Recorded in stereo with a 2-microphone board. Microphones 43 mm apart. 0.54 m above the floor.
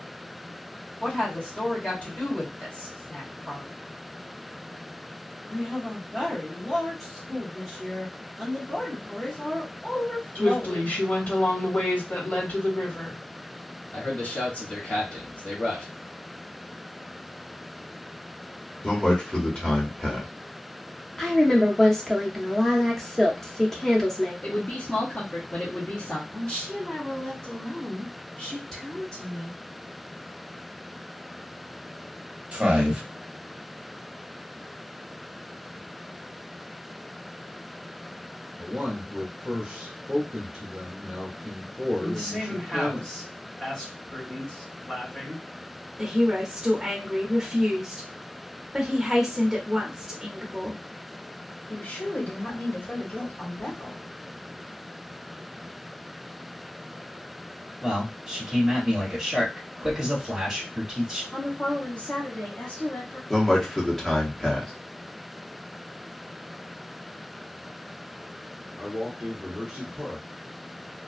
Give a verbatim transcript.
What had the story got to do with this? Snapped Carly. We have a very large school this year, and the dormitories are overflowing. Swiftly she went along the ways that led to the river. I heard the shouts of their captain as they rushed. So much for the time past. I remember once going in a lilac silk to see candles made. It would be small comfort, but it would be some. When she and I were left alone, she turned to me. Five. The one who had first spoken to them now came forward. In the same house, asked Prudence, laughing. The hero, still angry, refused, but he hastened at once to Ingeborg. You surely do not mean to throw the guilt on Bethel. Well, she came at me like a shark, quick as a flash, her teeth sh- On the following Saturday, Esther left her... So much for the time past. I walked into Mercy Park.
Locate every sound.
1.0 s a woman speaking: 25° left (ahead or behind), 1.3 m
5.5 s a woman speaking: 5° left (ahead or behind), 1.1 m
10.3 s a woman speaking: 40° left (ahead or behind), 1.6 m
13.9 s a man speaking: 35° left (ahead or behind), 1.3 m
18.8 s a man speaking: 20° left (ahead or behind), 0.8 m
21.2 s a woman speaking: 10° left (ahead or behind), 0.7 m
24.4 s a woman speaking: 30° left (ahead or behind), 0.8 m
26.3 s a woman speaking: 15° left (ahead or behind), 1.8 m
32.5 s a man speaking: 30° right (ahead or behind), 0.9 m
38.6 s a man speaking: 10° right (ahead or behind), 0.7 m
42.0 s a man speaking: 5° left (ahead or behind), 1.7 m
46.0 s a woman speaking: 5° right (ahead or behind), 0.8 m
51.7 s a woman speaking: 45° left (ahead or behind), 1.5 m
57.8 s a man speaking: 15° right (ahead or behind), 1.3 m
61.3 s a woman speaking: 35° left (ahead or behind), 1.3 m
63.3 s a man speaking: 5° left (ahead or behind), 0.8 m
68.8 s a man speaking: 10° right (ahead or behind), 0.9 m